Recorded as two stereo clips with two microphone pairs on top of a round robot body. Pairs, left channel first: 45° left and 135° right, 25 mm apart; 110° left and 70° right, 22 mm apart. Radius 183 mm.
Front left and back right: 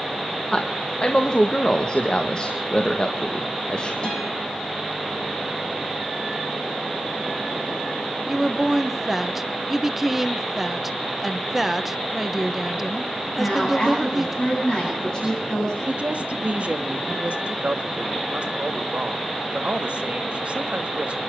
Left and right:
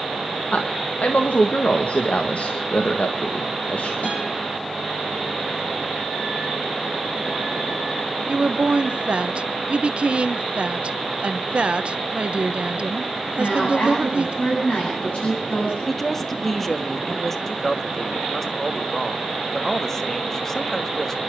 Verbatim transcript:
I'm a little girl, said Alice, rather helpfully, as she entered. You were born fat, you became fat, and that, my dear Danton, has been Now, after deliberately the third night, the chief goes. He dressed leisurely and was too well to think it must all be wrong, but all the same, she sometimes wished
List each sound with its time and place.
0.5 s a man speaking: 95° left, 1.9 m
4.0 s a guitar: 100° left, 9 m
8.3 s a woman speaking: 55° right, 1.3 m
13.4 s a woman speaking: 105° left, 10 m
15.9 s a woman speaking: 170° right, 1.5 m
17.5 s a man speaking: 175° right, 1.6 m